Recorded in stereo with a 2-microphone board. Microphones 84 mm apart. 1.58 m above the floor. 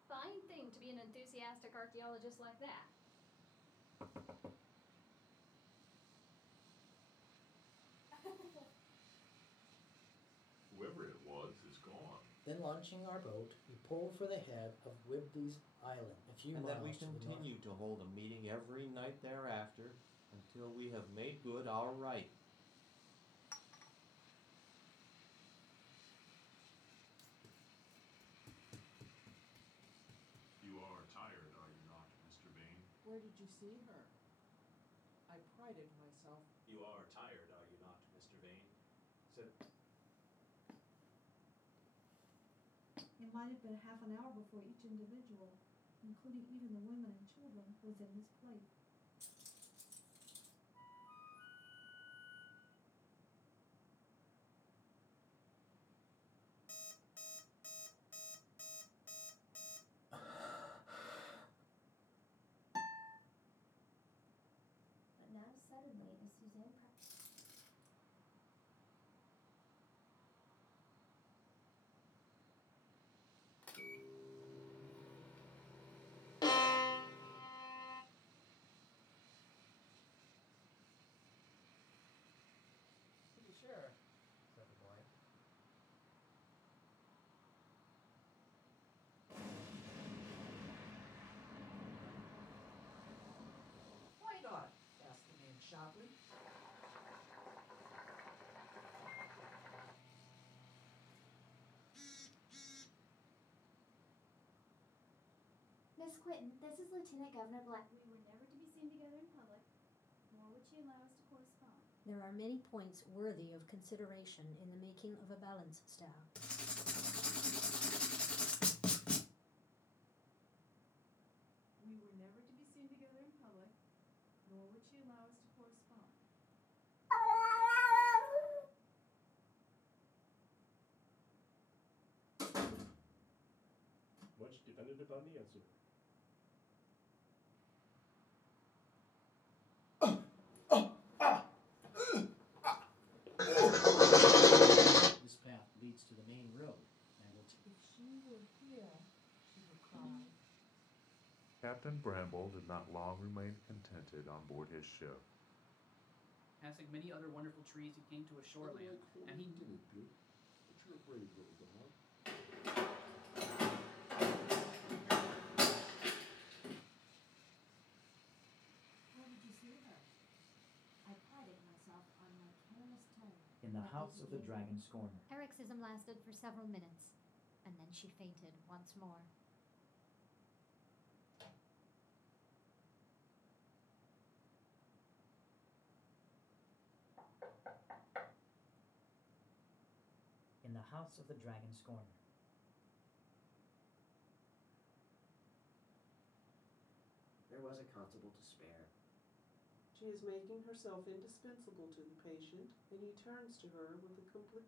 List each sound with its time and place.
0.1 s a woman speaking: 25° right (ahead or behind), 1.7 m; by 2.9 s 80° left, 1.1 m
4.0 s knocking: 30° right (ahead or behind), 0.5 m
8.1 s laughter: 20° left (ahead or behind), 1.8 m
10.7 s a man speaking: 65° right (ahead or behind), 1.3 m
12.5 s a man speaking: 85° left, 0.9 m
16.5 s a man speaking: 70° right (ahead or behind), 0.8 m
23.5 s a clink: 30° left (ahead or behind), 0.8 m
27.2 s tape being pulled: 45° right (ahead or behind), 0.9 m
30.6 s a man speaking: 15° left (ahead or behind), 3 m
33.0 s a woman speaking: 85° right, 0.8 m
36.7 s a man speaking: 45° right (ahead or behind), 2.0 m
39.6 s a squeak: 15° right (ahead or behind), 0.5 m
43.2 s a woman speaking: 50° right (ahead or behind), 2.5 m
49.2 s keys jangling: 35° right (ahead or behind), 2 m
50.7 s a flute: 25° left (ahead or behind), 1.0 m
56.7 s an alarm clock: 20° left (ahead or behind), 0.8 m
60.1 s breathing: centre (ahead or behind), 1.1 m
62.8 s a guitar: 50° right (ahead or behind), 1.2 m
65.2 s a woman speaking: 85° left, 1.7 m
67.0 s a crack: 5° left (ahead or behind), 3 m
73.6 s a microwave: 20° left (ahead or behind), 0.8 m
76.4 s a violin: 55° left (ahead or behind), 0.5 m
83.3 s a man speaking: 40° left (ahead or behind), 0.8 m
89.3 s an explosion: 30° right (ahead or behind), 1.3 m
94.2 s a woman speaking: 25° right (ahead or behind), 2 m
96.3 s chopping: 5° left (ahead or behind), 0.9 m
98.9 s a microwave: 50° right (ahead or behind), 2.5 m
101.9 s a phone buzzing: 5° left (ahead or behind), 0.5 m
106.0 s a woman speaking: 60° left (ahead or behind), 1.4 m
107.9 s a woman speaking: 75° right (ahead or behind), 1.1 m
112.0 s a woman speaking: 50° left (ahead or behind), 0.7 m
116.3 s writing: 15° left (ahead or behind), 0.9 m
121.8 s a woman speaking: 20° right (ahead or behind), 1.6 m
127.1 s a scream: 15° left (ahead or behind), 0.6 m
132.4 s a door slam: 45° right (ahead or behind), 1.3 m
134.4 s a man speaking: 55° right (ahead or behind), 1.1 m
140.0 s a shout: 25° left (ahead or behind), 1.0 m
143.4 s a drill: 40° left (ahead or behind), 0.7 m
145.2 s a man speaking: 70° left (ahead or behind), 1.3 m
147.7 s a woman speaking: 60° right (ahead or behind), 1.9 m
149.9 s a ringtone: 30° left (ahead or behind), 0.9 m
151.6 s a man speaking: 40° left (ahead or behind), 0.5 m
156.6 s a man speaking: 10° right (ahead or behind), 1.0 m
158.6 s a man speaking: 80° left, 1.0 m
162.2 s a door slam: 10° left (ahead or behind), 1.3 m
169.1 s a woman speaking: 60° right (ahead or behind), 2.0 m
173.6 s a man speaking: 20° right (ahead or behind), 0.5 m
175.3 s a woman speaking: 10° right (ahead or behind), 0.6 m
181.3 s a microwave: 55° right (ahead or behind), 0.8 m
187.2 s knocking: 10° right (ahead or behind), 2.0 m
190.6 s a man speaking: centre (ahead or behind), 0.7 m
197.5 s a man speaking: 15° left (ahead or behind), 2 m
199.9 s a woman speaking: 60° left (ahead or behind), 1.5 m